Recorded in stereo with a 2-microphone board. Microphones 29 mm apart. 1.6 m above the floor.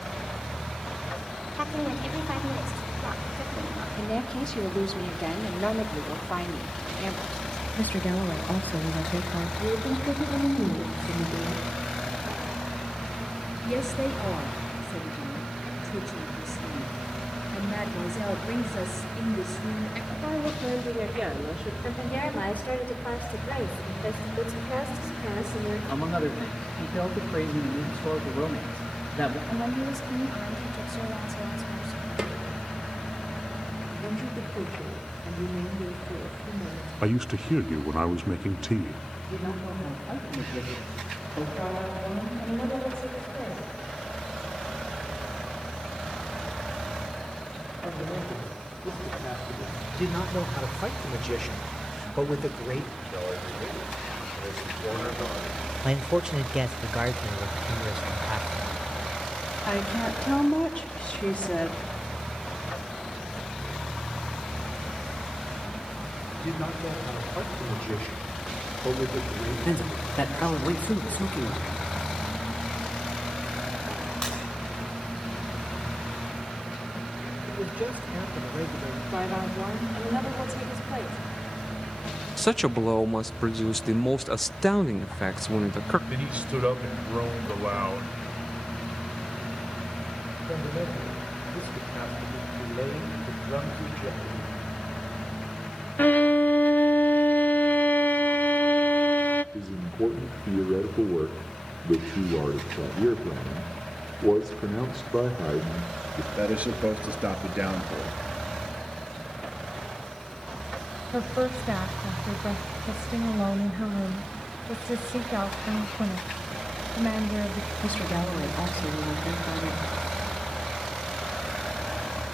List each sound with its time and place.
1.6 s a woman speaking: centre (ahead or behind), 6 m
4.0 s a woman speaking: 30° left (ahead or behind), 1.9 m
7.8 s a woman speaking: 75° left (ahead or behind), 1.9 m
9.6 s a woman speaking: 75° left (ahead or behind), 4 m
13.7 s a woman speaking: 15° left (ahead or behind), 3.5 m
20.1 s a woman speaking: 20° right (ahead or behind), 2 m
21.8 s a woman speaking: 70° left (ahead or behind), 5 m
24.4 s a woman speaking: 20° right (ahead or behind), 6.5 m
25.9 s a man speaking: 50° left (ahead or behind), 2.0 m
29.5 s a woman speaking: 5° left (ahead or behind), 3 m
32.2 s a snare drum: 15° right (ahead or behind), 2.5 m
33.9 s a woman speaking: 15° left (ahead or behind), 4.5 m
37.0 s a man speaking: 15° right (ahead or behind), 0.8 m
39.2 s a man speaking: 55° left (ahead or behind), 6 m
41.6 s a woman speaking: 35° left (ahead or behind), 7 m
47.8 s a man speaking: 30° left (ahead or behind), 5 m
49.9 s a man speaking: 10° left (ahead or behind), 1.5 m
53.0 s a man speaking: 15° left (ahead or behind), 8.5 m
55.8 s a man speaking: 25° right (ahead or behind), 0.9 m
59.7 s a woman speaking: 45° left (ahead or behind), 3 m
66.4 s a man speaking: 35° left (ahead or behind), 6 m
69.7 s a man speaking: 75° left (ahead or behind), 3 m
74.2 s breaking glass: 35° left (ahead or behind), 10 m
77.5 s a man speaking: 50° right (ahead or behind), 0.8 m
79.1 s a woman speaking: 10° right (ahead or behind), 5.5 m
82.4 s a man speaking: 10° left (ahead or behind), 0.5 m
86.1 s a man speaking: 40° right (ahead or behind), 1.7 m
90.5 s a man speaking: 50° left (ahead or behind), 4.5 m
96.0 s a violin: 70° left (ahead or behind), 0.5 m
99.5 s a man speaking: 10° left (ahead or behind), 1.3 m
106.4 s a man speaking: 45° right (ahead or behind), 2.5 m
111.1 s a woman speaking: 20° right (ahead or behind), 1.1 m
117.8 s a woman speaking: 60° left (ahead or behind), 4 m